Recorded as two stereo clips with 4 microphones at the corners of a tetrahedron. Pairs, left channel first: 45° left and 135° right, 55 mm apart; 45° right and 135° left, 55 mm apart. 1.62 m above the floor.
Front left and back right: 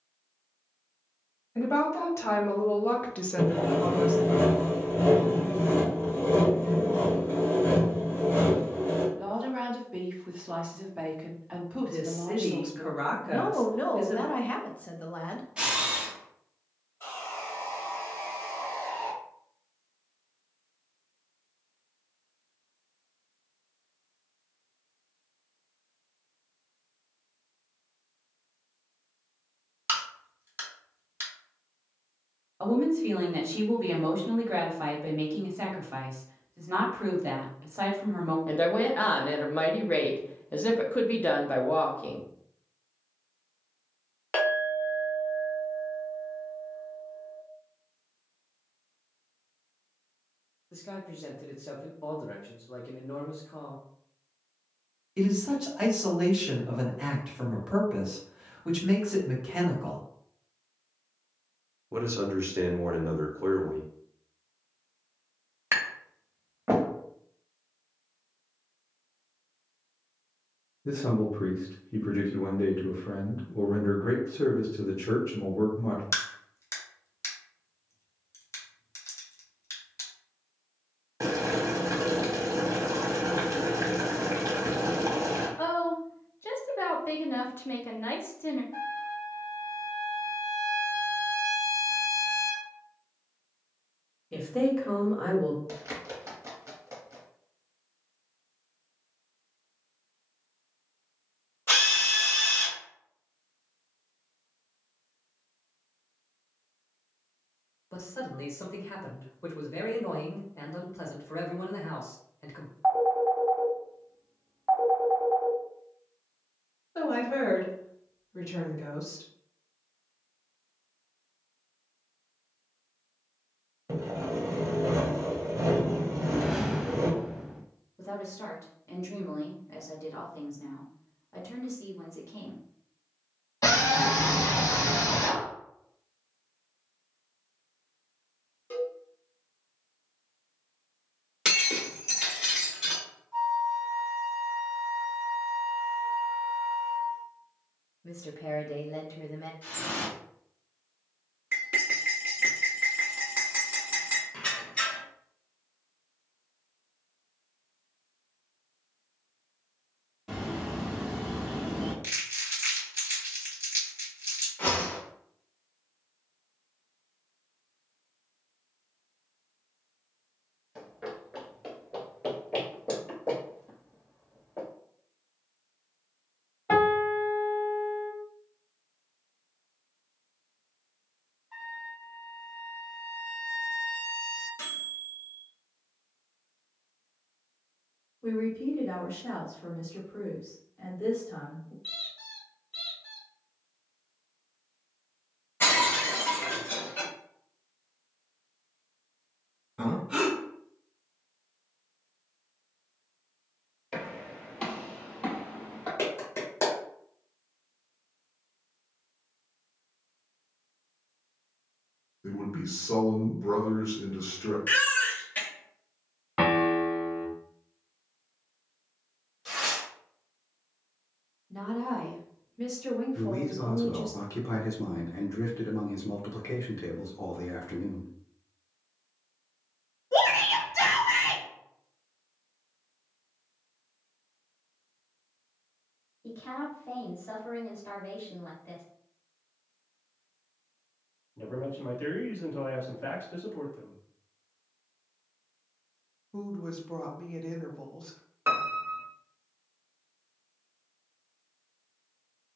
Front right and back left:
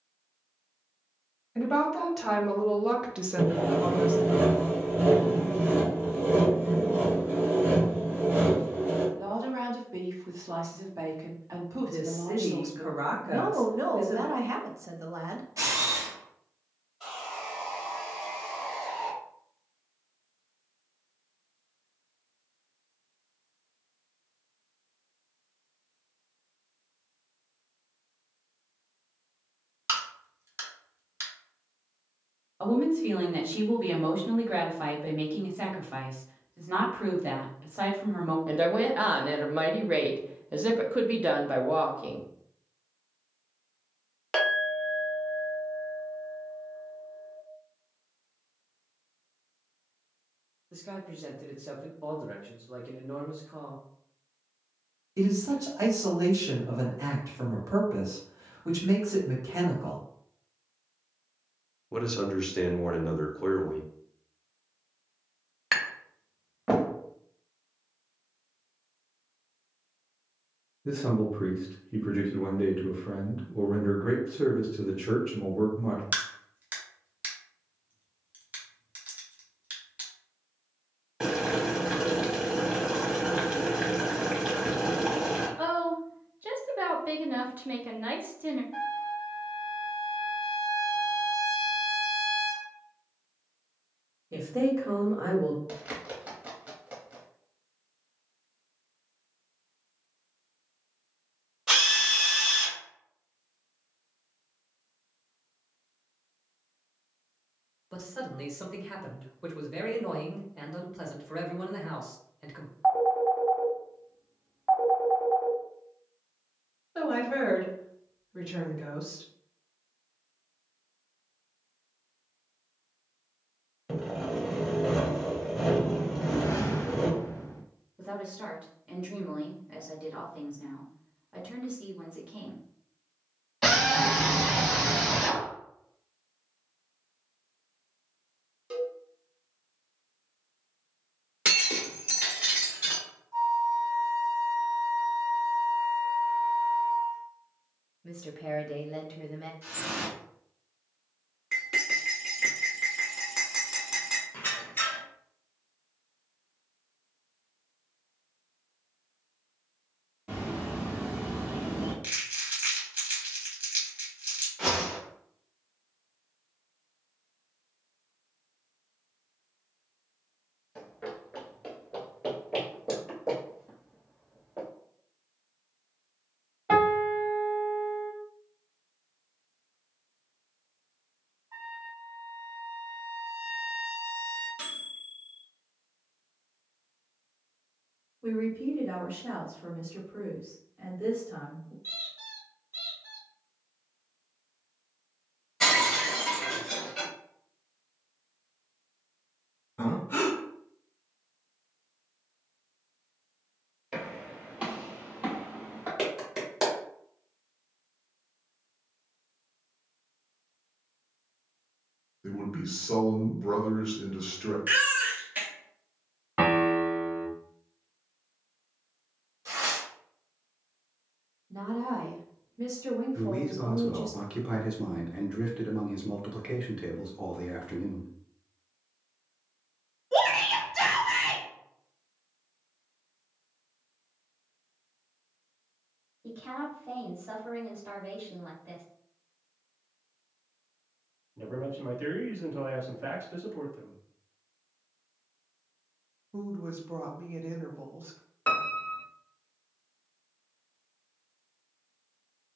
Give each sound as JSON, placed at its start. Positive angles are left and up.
{"t": 1.6, "sound": "a woman speaking", "azimuth_deg": 45, "distance_m": 1.1}
{"t": 3.4, "sound": "sawing", "azimuth_deg": 85, "distance_m": 1.3}
{"t": 9.2, "sound": "a woman speaking", "azimuth_deg": 155, "distance_m": 0.7}
{"t": 11.8, "sound": "a woman speaking", "azimuth_deg": 140, "distance_m": 0.8}
{"t": 13.2, "sound": "a woman speaking", "azimuth_deg": 110, "distance_m": 0.6}
{"t": 15.6, "sound": "a camera shutter", "azimuth_deg": 155, "distance_m": 0.8}
{"t": 17.0, "sound": "sawing", "azimuth_deg": 60, "distance_m": 1.5}
{"t": 29.9, "sound": "a crack", "azimuth_deg": 180, "distance_m": 0.8}
{"t": 32.6, "sound": "a woman speaking", "azimuth_deg": -170, "distance_m": 0.9}
{"t": 38.5, "sound": "a woman speaking", "azimuth_deg": 85, "distance_m": 0.5}
{"t": 44.3, "sound": "a clink", "azimuth_deg": 30, "distance_m": 0.7}
{"t": 50.7, "sound": "a man speaking", "azimuth_deg": 85, "distance_m": 0.6}
{"t": 55.2, "sound": "a man speaking", "azimuth_deg": 150, "distance_m": 1.1}
{"t": 61.9, "sound": "a man speaking", "azimuth_deg": -120, "distance_m": 0.6}
{"t": 65.7, "sound": "tapping", "azimuth_deg": -140, "distance_m": 0.8}
{"t": 70.8, "sound": "a man speaking", "azimuth_deg": 55, "distance_m": 0.7}
{"t": 76.1, "sound": "a crack", "azimuth_deg": 75, "distance_m": 0.8}
{"t": 81.2, "sound": "boiling", "azimuth_deg": -145, "distance_m": 0.8}
{"t": 85.6, "sound": "a woman speaking", "azimuth_deg": 85, "distance_m": 0.6}
{"t": 88.7, "sound": "a trumpet", "azimuth_deg": 50, "distance_m": 1.5}
{"t": 94.3, "sound": "a woman speaking", "azimuth_deg": 125, "distance_m": 1.0}
{"t": 95.7, "sound": "a bird", "azimuth_deg": -165, "distance_m": 0.9}
{"t": 101.7, "sound": "a drill", "azimuth_deg": 60, "distance_m": 1.6}
{"t": 107.9, "sound": "a man speaking", "azimuth_deg": 50, "distance_m": 0.9}
{"t": 112.8, "sound": "a phone ringing", "azimuth_deg": -155, "distance_m": 0.6}
{"t": 117.0, "sound": "a woman speaking", "azimuth_deg": 60, "distance_m": 1.6}
{"t": 123.9, "sound": "sawing", "azimuth_deg": -135, "distance_m": 0.6}
{"t": 126.1, "sound": "a whoosh", "azimuth_deg": -50, "distance_m": 0.6}
{"t": 128.0, "sound": "a woman speaking", "azimuth_deg": 65, "distance_m": 1.3}
{"t": 133.6, "sound": "a scream", "azimuth_deg": 50, "distance_m": 1.4}
{"t": 138.7, "sound": "a cowbell", "azimuth_deg": 75, "distance_m": 0.7}
{"t": 141.4, "sound": "breaking glass", "azimuth_deg": 165, "distance_m": 1.4}
{"t": 143.3, "sound": "a flute", "azimuth_deg": 155, "distance_m": 0.8}
{"t": 148.0, "sound": "a woman speaking", "azimuth_deg": 40, "distance_m": 0.9}
{"t": 149.6, "sound": "dripping", "azimuth_deg": 100, "distance_m": 1.2}
{"t": 151.5, "sound": "cutlery clinking", "azimuth_deg": -155, "distance_m": 1.2}
{"t": 154.3, "sound": "a squeak", "azimuth_deg": -10, "distance_m": 0.6}
{"t": 160.3, "sound": "a bird", "azimuth_deg": 150, "distance_m": 1.2}
{"t": 162.0, "sound": "crumpling", "azimuth_deg": -170, "distance_m": 1.1}
{"t": 164.6, "sound": "a whoosh", "azimuth_deg": 60, "distance_m": 1.1}
{"t": 170.8, "sound": "running footsteps", "azimuth_deg": -95, "distance_m": 1.6}
{"t": 176.7, "sound": "a piano", "azimuth_deg": 85, "distance_m": 1.9}
{"t": 181.5, "sound": "a trumpet", "azimuth_deg": 150, "distance_m": 1.1}
{"t": 184.6, "sound": "a microwave", "azimuth_deg": 65, "distance_m": 1.4}
{"t": 188.2, "sound": "a woman speaking", "azimuth_deg": 85, "distance_m": 1.7}
{"t": 191.8, "sound": "a squeak", "azimuth_deg": 125, "distance_m": 1.4}
{"t": 195.6, "sound": "breaking glass", "azimuth_deg": 40, "distance_m": 1.1}
{"t": 199.8, "sound": "breathing", "azimuth_deg": -65, "distance_m": 1.1}
{"t": 203.9, "sound": "footsteps", "azimuth_deg": 100, "distance_m": 1.6}
{"t": 206.0, "sound": "a clap", "azimuth_deg": 55, "distance_m": 1.1}
{"t": 212.2, "sound": "a man speaking", "azimuth_deg": 45, "distance_m": 1.6}
{"t": 214.7, "sound": "a baby crying", "azimuth_deg": 90, "distance_m": 0.6}
{"t": 216.4, "sound": "a piano", "azimuth_deg": 145, "distance_m": 1.8}
{"t": 219.4, "sound": "tearing paper", "azimuth_deg": 135, "distance_m": 1.1}
{"t": 221.5, "sound": "a woman speaking", "azimuth_deg": 135, "distance_m": 0.9}
{"t": 223.2, "sound": "a man speaking", "azimuth_deg": 65, "distance_m": 0.9}
{"t": 230.1, "sound": "a shout", "azimuth_deg": 50, "distance_m": 1.4}
{"t": 236.2, "sound": "a woman speaking", "azimuth_deg": 90, "distance_m": 1.8}
{"t": 241.4, "sound": "a man speaking", "azimuth_deg": 90, "distance_m": 1.1}
{"t": 246.3, "sound": "a woman speaking", "azimuth_deg": 115, "distance_m": 0.7}
{"t": 248.5, "sound": "a piano", "azimuth_deg": -100, "distance_m": 0.6}